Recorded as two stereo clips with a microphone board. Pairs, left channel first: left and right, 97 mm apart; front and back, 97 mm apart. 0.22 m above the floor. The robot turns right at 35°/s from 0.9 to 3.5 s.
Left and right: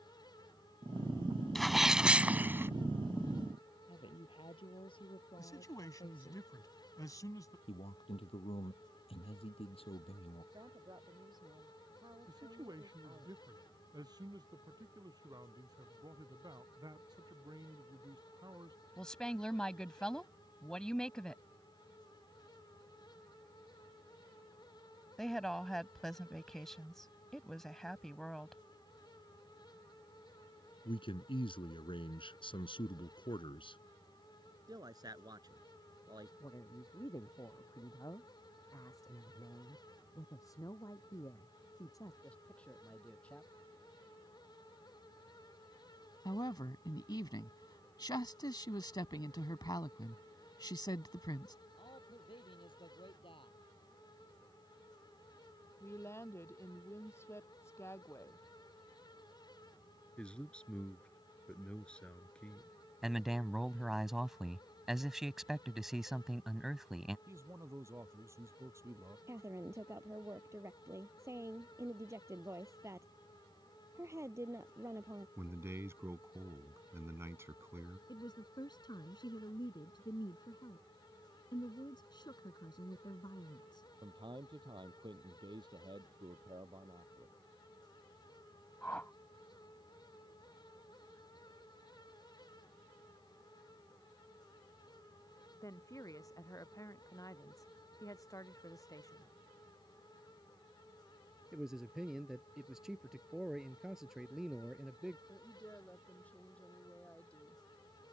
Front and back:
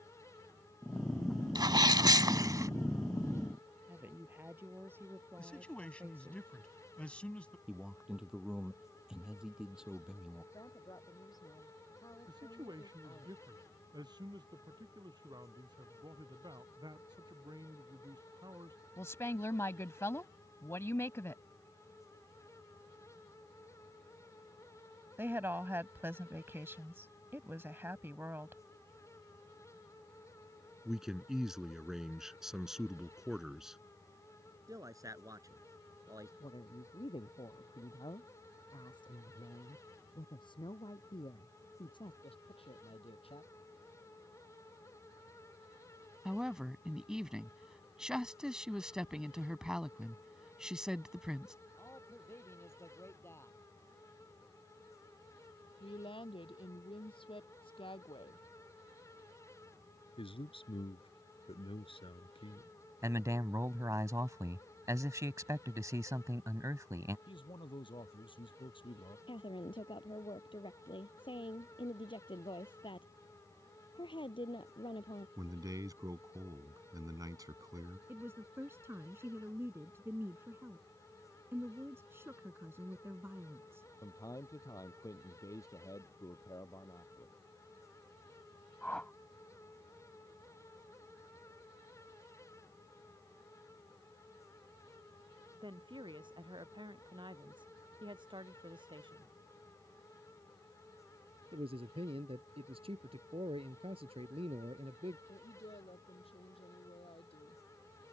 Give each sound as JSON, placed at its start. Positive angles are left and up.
{"t": 1.6, "sound": "a sneeze", "azimuth_deg": 175}
{"t": 3.9, "sound": "a woman speaking", "azimuth_deg": 110}
{"t": 5.4, "sound": "a man speaking", "azimuth_deg": 70}
{"t": 7.7, "sound": "a man speaking", "azimuth_deg": 95}
{"t": 10.5, "sound": "a woman speaking", "azimuth_deg": -50}
{"t": 12.3, "sound": "a man speaking", "azimuth_deg": -135}
{"t": 19.0, "sound": "a woman speaking", "azimuth_deg": 15}
{"t": 25.2, "sound": "a woman speaking", "azimuth_deg": 170}
{"t": 30.9, "sound": "a man speaking", "azimuth_deg": 95}
{"t": 34.7, "sound": "a man speaking", "azimuth_deg": -130}
{"t": 36.4, "sound": "a woman speaking", "azimuth_deg": 35}
{"t": 42.2, "sound": "a man speaking", "azimuth_deg": 10}
{"t": 46.2, "sound": "a woman speaking", "azimuth_deg": 100}
{"t": 51.8, "sound": "a man speaking", "azimuth_deg": 65}
{"t": 55.8, "sound": "a woman speaking", "azimuth_deg": 25}
{"t": 60.2, "sound": "a man speaking", "azimuth_deg": 10}
{"t": 63.0, "sound": "a man speaking", "azimuth_deg": -175}
{"t": 67.3, "sound": "a man speaking", "azimuth_deg": -30}
{"t": 69.3, "sound": "a woman speaking", "azimuth_deg": -30}
{"t": 75.4, "sound": "a man speaking", "azimuth_deg": -145}
{"t": 78.1, "sound": "a woman speaking", "azimuth_deg": 120}
{"t": 84.0, "sound": "a man speaking", "azimuth_deg": -55}
{"t": 88.8, "sound": "a whoosh", "azimuth_deg": 55}
{"t": 95.6, "sound": "a woman speaking", "azimuth_deg": 145}
{"t": 101.5, "sound": "a man speaking", "azimuth_deg": -175}
{"t": 105.3, "sound": "a woman speaking", "azimuth_deg": 15}